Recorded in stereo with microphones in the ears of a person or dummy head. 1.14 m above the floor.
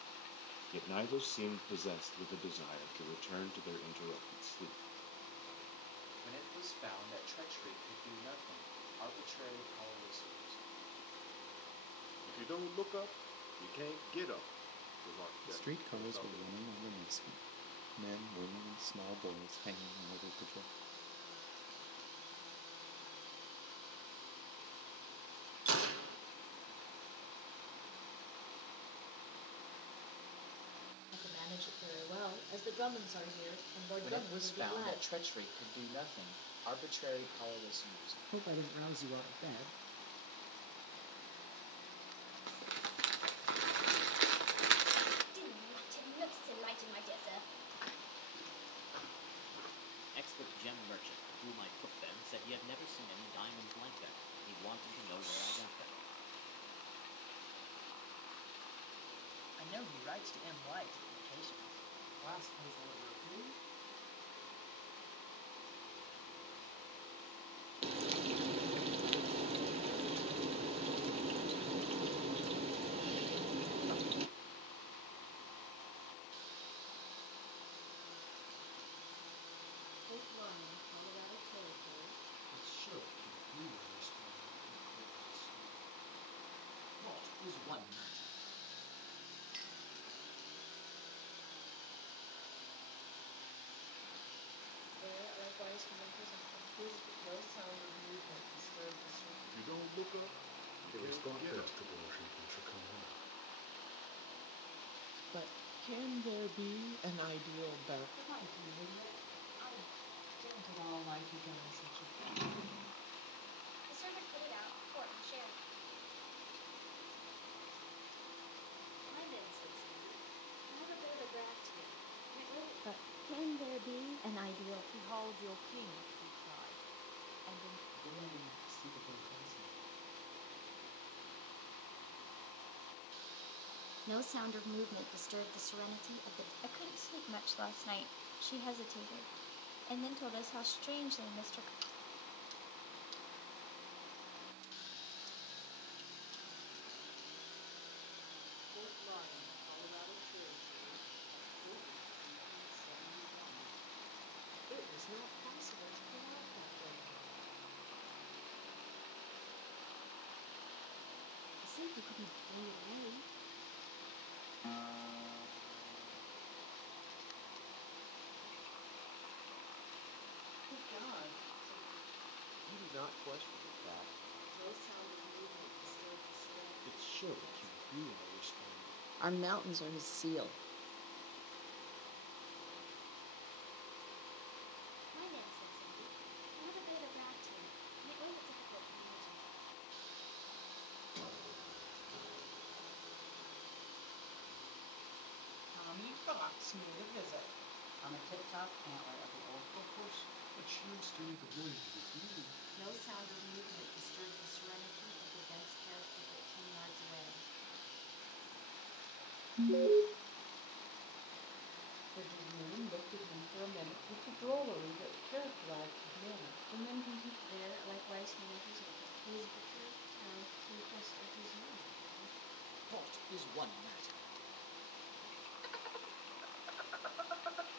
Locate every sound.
0.7 s a man speaking: 35° left (ahead or behind), 1.0 m
6.2 s a man speaking: 25° right (ahead or behind), 9 m
12.3 s a man speaking: 5° left (ahead or behind), 1.4 m
15.4 s a man speaking: 45° right (ahead or behind), 1.2 m
25.7 s a gunshot: 70° right (ahead or behind), 0.8 m
31.1 s a woman speaking: 45° right (ahead or behind), 3.5 m
34.0 s a man speaking: 30° right (ahead or behind), 2.5 m
38.3 s a man speaking: 55° right (ahead or behind), 0.7 m
42.5 s a rattle: 55° right (ahead or behind), 0.6 m
45.3 s a woman speaking: 45° right (ahead or behind), 4 m
47.7 s footsteps: 15° left (ahead or behind), 1.7 m; by 49.8 s 50° right (ahead or behind), 2.5 m
50.1 s a man speaking: 40° left (ahead or behind), 1.2 m
54.9 s a camera shutter: 50° right (ahead or behind), 1.4 m
59.6 s a man speaking: 5° left (ahead or behind), 2 m
62.2 s a man speaking: 15° right (ahead or behind), 5 m
67.8 s frying: 35° right (ahead or behind), 0.6 m
80.1 s a woman speaking: 60° right (ahead or behind), 3 m
82.5 s a man speaking: 15° right (ahead or behind), 5.5 m
87.0 s a man speaking: 20° right (ahead or behind), 8 m
89.5 s a clink: 10° right (ahead or behind), 5 m
94.9 s a woman speaking: 30° right (ahead or behind), 4 m
97.2 s a woman speaking: 15° right (ahead or behind), 4 m
99.4 s a man speaking: 60° right (ahead or behind), 1.3 m
100.9 s a man speaking: 15° right (ahead or behind), 3 m
105.3 s a woman speaking: 30° right (ahead or behind), 1.2 m
108.2 s a woman speaking: 35° right (ahead or behind), 8.5 m
112.2 s a thud: 45° right (ahead or behind), 3 m
113.9 s a woman speaking: 40° right (ahead or behind), 7 m
119.1 s a woman speaking: 65° right (ahead or behind), 3.5 m
122.8 s a woman speaking: 5° right (ahead or behind), 0.6 m
124.9 s a woman speaking: 10° right (ahead or behind), 0.6 m
127.9 s a man speaking: 30° right (ahead or behind), 4 m
134.1 s a woman speaking: 80° right, 1.3 m
136.6 s a woman speaking: 15° left (ahead or behind), 1.7 m
141.8 s a crack: 55° right (ahead or behind), 3.5 m
148.7 s a woman speaking: 30° right (ahead or behind), 2.5 m
154.7 s a woman speaking: 40° right (ahead or behind), 3 m
161.6 s a woman speaking: 70° right (ahead or behind), 1.3 m
164.6 s a guitar: 15° left (ahead or behind), 1.3 m
170.7 s a woman speaking: 40° right (ahead or behind), 6.5 m
172.7 s a man speaking: 20° right (ahead or behind), 1.2 m
174.6 s a woman speaking: 50° right (ahead or behind), 2.5 m
176.8 s a man speaking: 30° right (ahead or behind), 0.8 m
179.2 s a woman speaking: 20° right (ahead or behind), 0.6 m
185.1 s a woman speaking: 70° right (ahead or behind), 2.5 m
191.2 s a sliding door: 30° right (ahead or behind), 2.5 m
195.7 s a woman speaking: 50° right (ahead or behind), 4 m
198.0 s a man speaking: 20° right (ahead or behind), 6.5 m
199.8 s a man speaking: 40° right (ahead or behind), 9 m
202.8 s a woman speaking: 5° right (ahead or behind), 3 m
209.6 s an alarm: 40° right (ahead or behind), 0.8 m
212.2 s a woman speaking: 5° right (ahead or behind), 2.5 m
217.4 s a woman speaking: 20° right (ahead or behind), 9.5 m
222.9 s a man speaking: 45° right (ahead or behind), 1.6 m
225.6 s laughter: 5° right (ahead or behind), 1.8 m